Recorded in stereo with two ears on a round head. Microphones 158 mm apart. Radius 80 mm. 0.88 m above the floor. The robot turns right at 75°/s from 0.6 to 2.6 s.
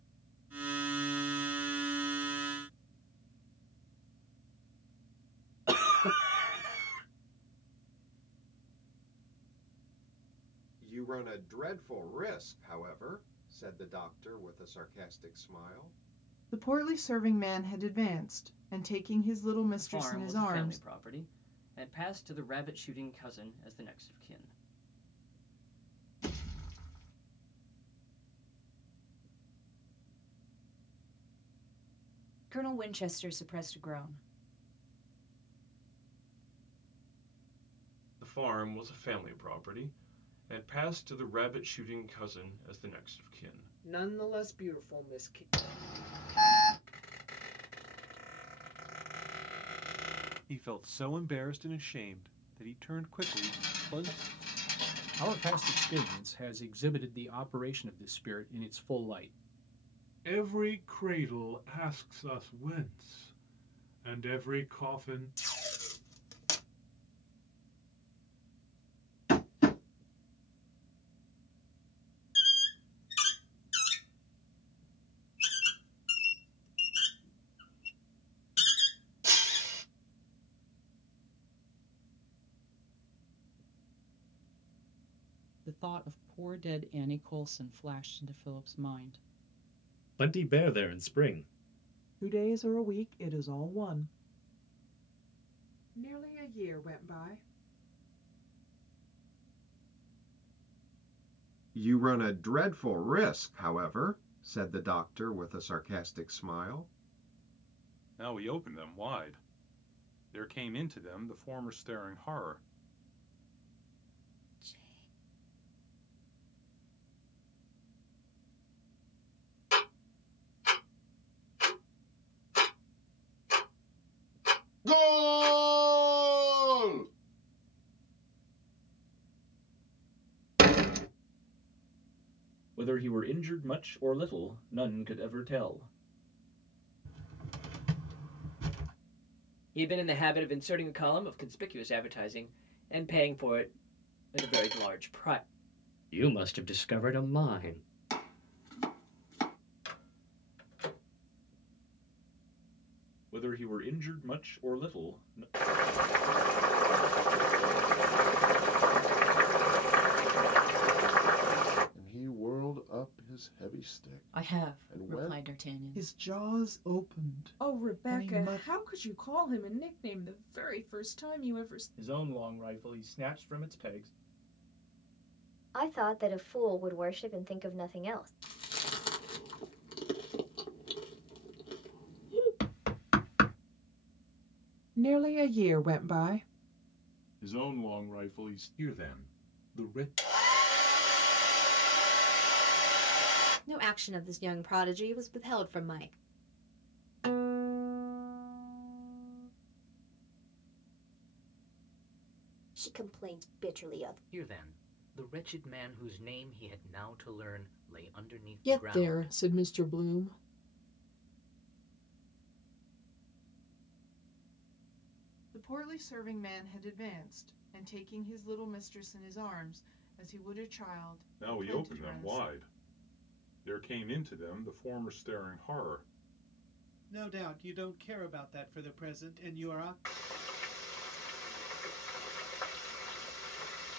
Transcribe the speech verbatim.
You run a dreadful risk, however, said the doctor with a sarcastic smile. The portly serving man had advanced, and taking his little mistress in his arms... family property, and passed to the rabbit-shooting cousin as the next of kin. Colonel Winchester suppressed a groan. The farm was a family property, and passed to the rabbit-shooting cousin as the next of kin. None the less beautiful, Miss K... He felt so embarrassed and ashamed that he turned quickly, plunged... Our past experience has exhibited the operation of this spirit in its full light. Every cradle asks us whence, and every coffin... The thought of poor dead Annie Coulson flashed into Philip's mind. Plenty bear there in spring. Two days or a week, it is all one. Nearly a year went by. You run a dreadful risk, however, said the doctor with a sarcastic smile. Now he opened them wide. There came into them the former staring horror. Goal! Whether he were injured much or little, none could ever tell. He had been in the habit of inserting a column of conspicuous advertising and paying for it at a very large price. You must have discovered a mine. Whether he were injured much or little... No. And he whirled up his heavy stick. I have, and replied went... D'Artagnan. His jaws opened. Oh, Rebecca, mut- how could you call him a nickname the very first time you ever... His own long rifle he snatched from its pegs. I thought that a fool would worship and think of nothing else. Nearly a year went by. His own long rifle he's here then. The rich... No action of this young prodigy was withheld from Mike. She complained bitterly of... Here then, the wretched man whose name he had now to learn lay underneath Get the ground. Get there, said Mister Bloom. The portly serving man had advanced, and taking his little mistress in his arms, as he would a child... Now he opened them wide. There came into them the former staring horror. No doubt you don't care about that for the present, and you are...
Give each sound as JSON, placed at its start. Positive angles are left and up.
{"t": 5.7, "sound": "a cough", "side_deg": -15, "distance_m": 0.9}
{"t": 10.8, "sound": "a man speaking", "side_deg": -20, "distance_m": 1.1}
{"t": 16.5, "sound": "a woman speaking", "side_deg": 15, "distance_m": 0.6}
{"t": 19.8, "sound": "a man speaking", "side_deg": 15, "distance_m": 1.4}
{"t": 26.2, "sound": "a pop", "side_deg": 15, "distance_m": 1.5}
{"t": 32.5, "sound": "a woman speaking", "side_deg": 0, "distance_m": 0.9}
{"t": 38.2, "sound": "a man speaking", "side_deg": -55, "distance_m": 1.0}
{"t": 43.8, "sound": "a woman speaking", "side_deg": 45, "distance_m": 1.3}
{"t": 45.5, "sound": "an alarm", "side_deg": 15, "distance_m": 1.9}
{"t": 46.9, "sound": "a squeak", "side_deg": 10, "distance_m": 1.3}
{"t": 50.5, "sound": "a man speaking", "side_deg": -5, "distance_m": 0.5}
{"t": 53.2, "sound": "dripping", "side_deg": 55, "distance_m": 1.5}
{"t": 55.2, "sound": "a man speaking", "side_deg": -15, "distance_m": 0.5}
{"t": 60.2, "sound": "a man speaking", "side_deg": -55, "distance_m": 1.2}
{"t": 65.4, "sound": "tape being pulled", "side_deg": 15, "distance_m": 0.8}
{"t": 69.3, "sound": "tapping", "side_deg": 40, "distance_m": 1.4}
{"t": 72.3, "sound": "a squeak", "side_deg": 35, "distance_m": 0.6}
{"t": 79.2, "sound": "breaking glass", "side_deg": -15, "distance_m": 1.0}
{"t": 85.7, "sound": "a woman speaking", "side_deg": -35, "distance_m": 0.5}
{"t": 90.2, "sound": "a man speaking", "side_deg": 50, "distance_m": 0.6}
{"t": 92.2, "sound": "a woman speaking", "side_deg": 15, "distance_m": 0.7}
{"t": 96.0, "sound": "a woman speaking", "side_deg": 55, "distance_m": 1.0}
{"t": 101.8, "sound": "a man speaking", "side_deg": -5, "distance_m": 1.4}
{"t": 108.2, "sound": "a man speaking", "side_deg": -5, "distance_m": 0.6}
{"t": 114.6, "sound": "whispering", "side_deg": -5, "distance_m": 0.8}
{"t": 119.7, "sound": "ticking", "side_deg": 40, "distance_m": 1.3}
{"t": 124.8, "sound": "a shout", "side_deg": -20, "distance_m": 1.2}
{"t": 130.6, "sound": "a door slam", "side_deg": -55, "distance_m": 0.7}
{"t": 132.8, "sound": "a man speaking", "side_deg": 0, "distance_m": 1.1}
{"t": 137.1, "sound": "a cupboard door", "side_deg": -75, "distance_m": 1.2}
{"t": 139.8, "sound": "a man speaking", "side_deg": 40, "distance_m": 1.1}
{"t": 144.4, "sound": "a dropped coin", "side_deg": -40, "distance_m": 0.8}
{"t": 146.1, "sound": "a man speaking", "side_deg": 50, "distance_m": 0.7}
{"t": 148.1, "sound": "chopping", "side_deg": 15, "distance_m": 1.5}
{"t": 149.8, "sound": "a microwave", "side_deg": 70, "distance_m": 1.3}
{"t": 153.3, "sound": "a man speaking", "side_deg": 10, "distance_m": 1.4}
{"t": 155.5, "sound": "boiling", "side_deg": 10, "distance_m": 1.3}
{"t": 161.9, "sound": "a man speaking", "side_deg": 30, "distance_m": 0.5}
{"t": 164.3, "sound": "a woman speaking", "side_deg": -50, "distance_m": 1.0}
{"t": 165.9, "sound": "a woman speaking", "side_deg": -30, "distance_m": 0.7}
{"t": 167.6, "sound": "a woman speaking", "side_deg": 25, "distance_m": 0.9}
{"t": 172.0, "sound": "a man speaking", "side_deg": -25, "distance_m": 0.9}
{"t": 175.7, "sound": "a woman speaking", "side_deg": 0, "distance_m": 1.1}
{"t": 178.4, "sound": "chewing", "side_deg": 25, "distance_m": 0.7}
{"t": 182.6, "sound": "knocking", "side_deg": 50, "distance_m": 1.0}
{"t": 185.0, "sound": "a woman speaking", "side_deg": -30, "distance_m": 0.5}
{"t": 187.4, "sound": "a man speaking", "side_deg": 30, "distance_m": 1.1}
{"t": 188.8, "sound": "a man speaking", "side_deg": 55, "distance_m": 0.9}
{"t": 190.2, "sound": "a hair dryer", "side_deg": 80, "distance_m": 1.3}
{"t": 193.7, "sound": "a woman speaking", "side_deg": -35, "distance_m": 0.9}
{"t": 197.2, "sound": "a guitar", "side_deg": -80, "distance_m": 0.9}
{"t": 202.8, "sound": "a woman speaking", "side_deg": -5, "distance_m": 0.8}
{"t": 204.3, "sound": "a man speaking", "side_deg": -10, "distance_m": 0.9}
{"t": 208.7, "sound": "a woman speaking", "side_deg": 25, "distance_m": 0.8}
{"t": 215.5, "sound": "a woman speaking", "side_deg": 25, "distance_m": 1.3}
{"t": 221.4, "sound": "a man speaking", "side_deg": 35, "distance_m": 1.0}
{"t": 227.1, "sound": "a man speaking", "side_deg": -40, "distance_m": 1.3}
{"t": 230.1, "sound": "frying", "side_deg": 15, "distance_m": 1.3}